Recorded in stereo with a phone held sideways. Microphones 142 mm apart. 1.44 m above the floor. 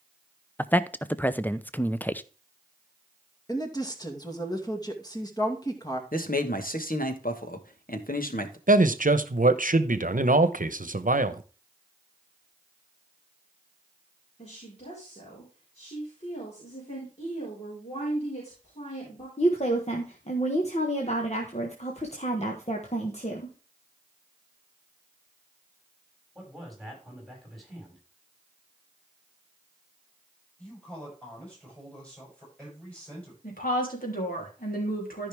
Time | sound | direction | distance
0.6 | a man speaking | 15° left (ahead or behind) | 0.6 m
3.5 | a woman speaking | 25° left (ahead or behind) | 2 m
6.1 | a man speaking | 80° left | 1.4 m
8.7 | a man speaking | 70° right (ahead or behind) | 0.9 m
14.4 | a woman speaking | 45° left (ahead or behind) | 4.5 m
19.4 | a woman speaking | 50° left (ahead or behind) | 1.4 m
26.4 | a man speaking | centre (ahead or behind) | 5.5 m
30.6 | a man speaking | 5° left (ahead or behind) | 8 m
33.4 | a woman speaking | 85° left | 3.5 m